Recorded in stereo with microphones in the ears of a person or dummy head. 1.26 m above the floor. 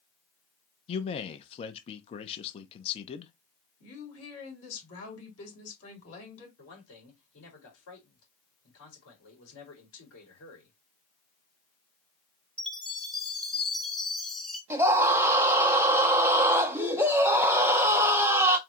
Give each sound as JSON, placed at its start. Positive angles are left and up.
{"t": 0.9, "sound": "a man speaking", "side_deg": 35, "distance_m": 0.7}
{"t": 3.8, "sound": "a woman speaking", "side_deg": 80, "distance_m": 3.5}
{"t": 6.6, "sound": "a man speaking", "side_deg": 75, "distance_m": 3.5}
{"t": 12.6, "sound": "a chime", "side_deg": 5, "distance_m": 0.5}
{"t": 14.7, "sound": "a scream", "side_deg": -10, "distance_m": 0.7}